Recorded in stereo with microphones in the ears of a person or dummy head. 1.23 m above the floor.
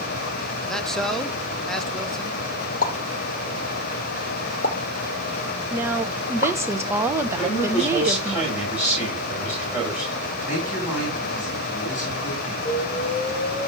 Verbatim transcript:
That so? Asked Wilson. Now, this is all about the native. Most kindly received by Mister Featherston. Make your mind easy.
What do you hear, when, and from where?
0.7 s a man speaking: centre (ahead or behind), 0.6 m
2.8 s a pop: 45° left (ahead or behind), 0.9 m
5.7 s a woman speaking: 10° right (ahead or behind), 0.6 m
7.4 s a man speaking: 10° right (ahead or behind), 6 m
10.4 s a woman speaking: 5° right (ahead or behind), 7 m
12.7 s an explosion: 25° left (ahead or behind), 5.5 m